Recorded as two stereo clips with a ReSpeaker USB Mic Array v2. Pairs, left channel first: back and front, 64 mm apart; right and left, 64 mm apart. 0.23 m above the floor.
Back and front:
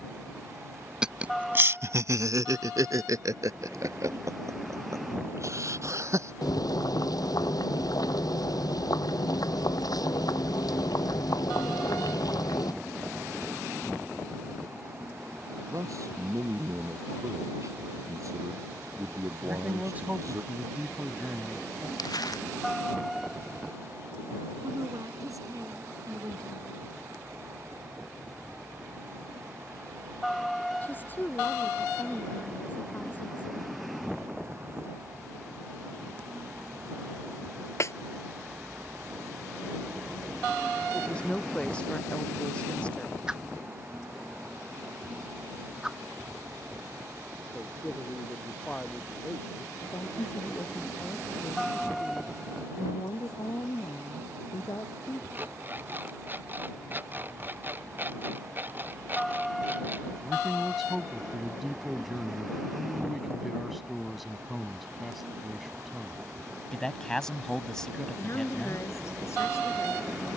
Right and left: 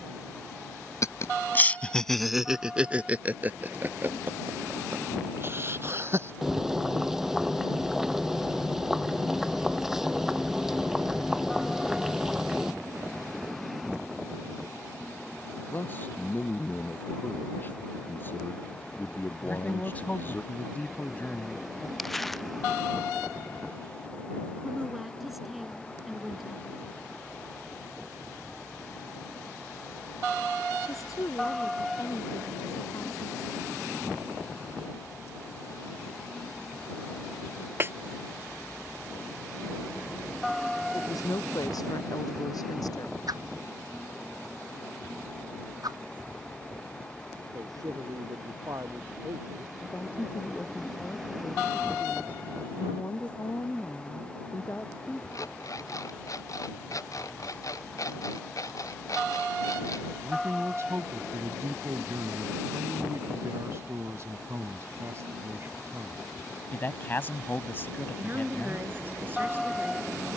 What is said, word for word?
Thus, many men of courage considered would be obliged to desert in a deeper journey. Homer wagged his tail and winked at it. "'Tis too lovely for anything," said Baucis. It was no place for an elderly spinster. So chivalry would require education. Baucis really opened all the doors to speed and wandered on and on without ceasing. Everything looks hopeless in a depot journey if only we could get our stores and ponies past the glacial tunnel. Did that chasm hold the secret of the Hound and Hers took a searchlight lantern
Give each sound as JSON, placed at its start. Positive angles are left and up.
{"t": 1.0, "sound": "laughter", "azimuth_deg": -75}
{"t": 6.4, "sound": "boiling", "azimuth_deg": 175}
{"t": 15.7, "sound": "a man speaking", "azimuth_deg": -35}
{"t": 19.4, "sound": "a man speaking", "azimuth_deg": -45}
{"t": 22.0, "sound": "crumpling", "azimuth_deg": 180}
{"t": 24.6, "sound": "a woman speaking", "azimuth_deg": 5}
{"t": 30.8, "sound": "a woman speaking", "azimuth_deg": -120}
{"t": 37.8, "sound": "a snare drum", "azimuth_deg": 140}
{"t": 40.9, "sound": "a woman speaking", "azimuth_deg": -110}
{"t": 43.3, "sound": "a whoosh", "azimuth_deg": 75}
{"t": 47.5, "sound": "a man speaking", "azimuth_deg": 110}
{"t": 49.8, "sound": "a woman speaking", "azimuth_deg": -155}
{"t": 55.3, "sound": "an alarm clock", "azimuth_deg": -60}
{"t": 60.2, "sound": "a man speaking", "azimuth_deg": 90}
{"t": 66.7, "sound": "a man speaking", "azimuth_deg": -110}
{"t": 68.2, "sound": "a woman speaking", "azimuth_deg": 145}